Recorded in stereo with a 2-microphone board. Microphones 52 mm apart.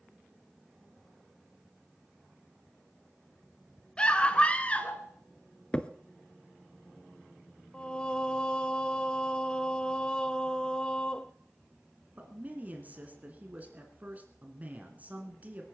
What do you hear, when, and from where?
4.0 s a scream: 20° left (ahead or behind), 1.3 m; by 5.0 s 25° left (ahead or behind), 1.7 m
5.7 s a crack: 20° left (ahead or behind), 0.8 m
7.7 s singing: 15° left (ahead or behind), 0.7 m
12.2 s a man speaking: 30° right (ahead or behind), 2 m